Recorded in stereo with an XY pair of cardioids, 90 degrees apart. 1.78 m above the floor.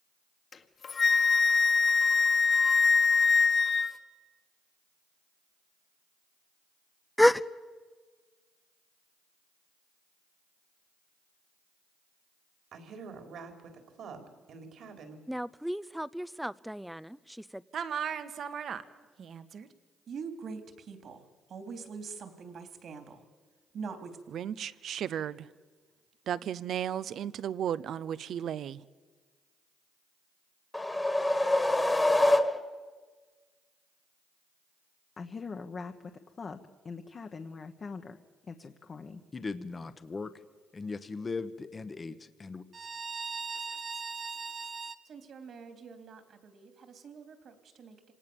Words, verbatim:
I hit her a rap with a club in the cabin. Now please help yourself, Diana, she said. Some are and some are not, he answered. You great people always lose something by scandal. Not with... Wrench shivered, dug his nails into the wood on which he lay. I hit her a rap with a club in the cabin where I found her, answered Corny. He did not work, and yet he lived and ate and... Since your marriage, you have not, I believe, had a single reproach to make against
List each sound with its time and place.
0.5 s a flute: 50° left, 1.7 m
7.2 s a gasp: 10° left, 0.6 m
12.7 s a woman speaking: 70° right, 4 m
15.3 s a woman speaking: straight ahead, 0.6 m
17.7 s a woman speaking: 60° right, 1.8 m
20.1 s a woman speaking: 60° right, 3.5 m
24.3 s a woman speaking: 70° right, 0.8 m
30.7 s a whoosh: 15° left, 1.7 m
35.2 s a woman speaking: 45° left, 1.3 m
39.3 s a man speaking: 35° left, 1.1 m
42.7 s a violin: 40° right, 1.2 m
45.0 s a woman speaking: 60° right, 3.5 m